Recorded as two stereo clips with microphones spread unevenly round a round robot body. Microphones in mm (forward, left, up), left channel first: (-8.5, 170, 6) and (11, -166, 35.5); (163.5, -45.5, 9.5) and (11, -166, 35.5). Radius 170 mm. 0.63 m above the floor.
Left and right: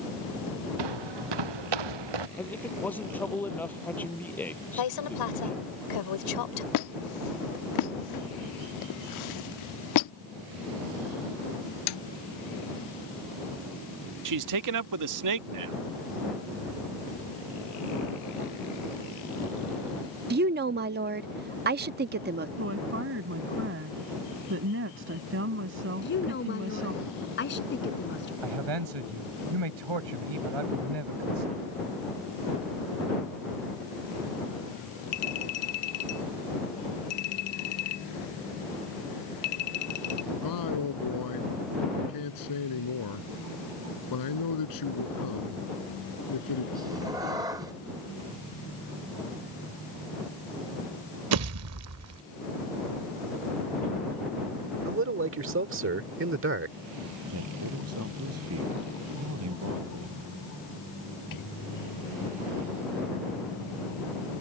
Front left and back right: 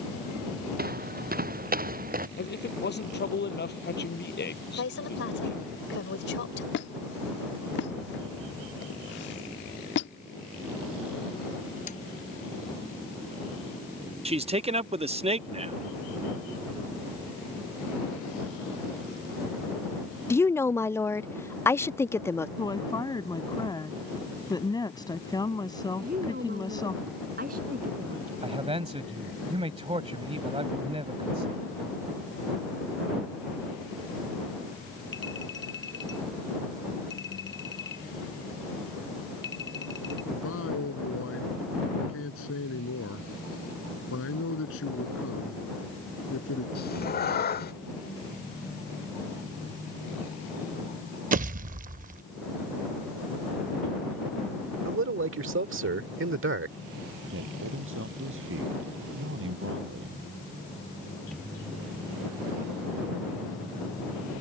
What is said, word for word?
As if it wasn't trouble enough hatching the eggs. Place on a platter, cover with chopped. She's taken up with a snake now. Do you know, my lord, I should think of them a... So I fired my crag, but next I found myself you thinking know, my myself... Lord, I should think of them. I have answered you. You may torture me, but I will never listen. Like yourself, sir, in the dark. Yeah, get himself to his feet.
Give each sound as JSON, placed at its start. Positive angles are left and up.
{"t": 0.8, "sound": "footsteps", "azimuth_deg": -105}
{"t": 2.4, "sound": "a man speaking", "azimuth_deg": 10}
{"t": 4.8, "sound": "a woman speaking", "azimuth_deg": 75}
{"t": 6.7, "sound": "a squeak", "azimuth_deg": 60}
{"t": 11.9, "sound": "a snare drum", "azimuth_deg": 110}
{"t": 14.2, "sound": "a man speaking", "azimuth_deg": -85}
{"t": 20.3, "sound": "a woman speaking", "azimuth_deg": -30}
{"t": 22.6, "sound": "a woman speaking", "azimuth_deg": -30}
{"t": 26.0, "sound": "a woman speaking", "azimuth_deg": 155}
{"t": 28.4, "sound": "a man speaking", "azimuth_deg": -80}
{"t": 35.1, "sound": "a clink", "azimuth_deg": 95}
{"t": 40.3, "sound": "a man speaking", "azimuth_deg": 65}
{"t": 46.8, "sound": "a cat meowing", "azimuth_deg": -5}
{"t": 51.3, "sound": "a pop", "azimuth_deg": -115}
{"t": 54.9, "sound": "a man speaking", "azimuth_deg": -140}
{"t": 57.3, "sound": "a man speaking", "azimuth_deg": -135}
{"t": 61.3, "sound": "a microwave", "azimuth_deg": 125}